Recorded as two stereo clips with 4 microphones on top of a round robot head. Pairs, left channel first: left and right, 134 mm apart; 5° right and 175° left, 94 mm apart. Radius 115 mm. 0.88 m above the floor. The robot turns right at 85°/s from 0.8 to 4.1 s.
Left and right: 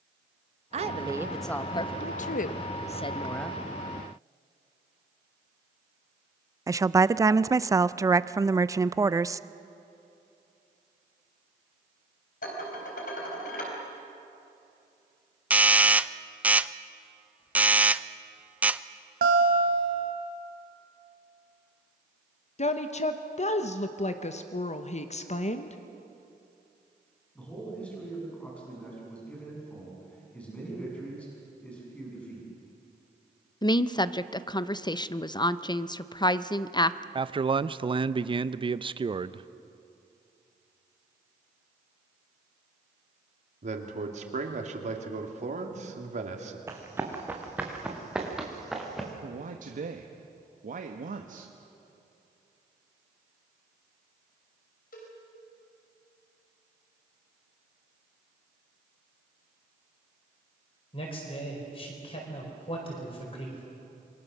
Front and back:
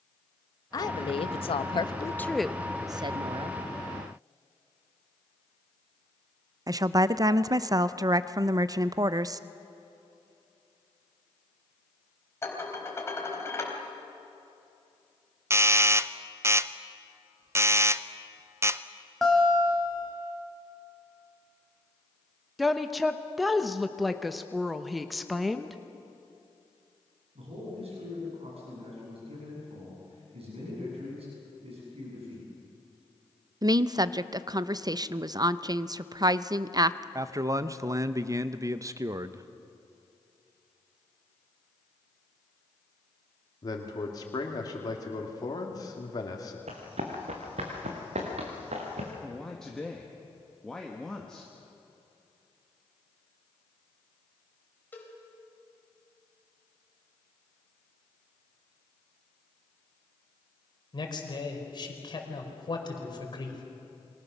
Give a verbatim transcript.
I believe it's all perfectly true, said Nora. I shall buy the diamonds myself, direct from the merchant importers. Johnny Chuck does look like a squirrel, he exclaimed. The whole history of the Croxley Nest was given in full, his many victories, his few defeats. The main subject of conversation was Aunt Jane's surprising act. After lunch, the land began to be obscured. Then towards spring, I should like to go to Florence and Venice. Why today? Why at once? Next day, she can't know what to do for grief.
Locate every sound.
0.7 s a woman speaking: 50° right, 0.8 m; by 3.6 s 175° right, 0.8 m
6.7 s a woman speaking: 150° right, 0.6 m
12.4 s dishes clattering: 60° left, 4 m
15.5 s a doorbell: 160° right, 0.8 m
19.2 s a guitar: 90° right, 2.5 m
22.6 s a woman speaking: 85° left, 1.1 m
27.4 s a man speaking: 170° left, 7.5 m
33.6 s a woman speaking: 140° left, 0.8 m
37.1 s a man speaking: 135° right, 0.8 m
43.6 s a man speaking: 55° right, 2.5 m
46.7 s running footsteps: 160° right, 3.5 m; by 49.1 s straight behind, 5 m
49.2 s a man speaking: 90° right, 1.3 m
54.9 s a cowbell: 70° left, 5.5 m
60.9 s a man speaking: 35° left, 5 m